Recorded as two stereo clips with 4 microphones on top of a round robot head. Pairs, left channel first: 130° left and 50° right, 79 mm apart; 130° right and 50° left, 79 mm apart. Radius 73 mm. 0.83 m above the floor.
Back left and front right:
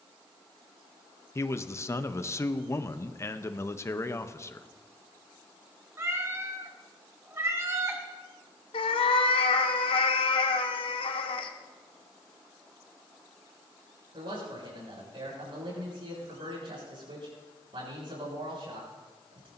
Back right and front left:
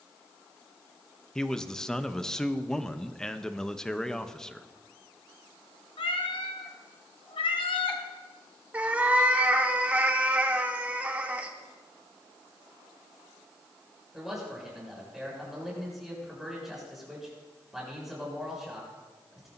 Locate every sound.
1.4 s a man speaking: 150° left, 0.8 m
6.0 s a cat meowing: 110° right, 1.4 m
8.7 s a cat meowing: 125° left, 0.9 m
14.1 s a man speaking: 35° right, 6.5 m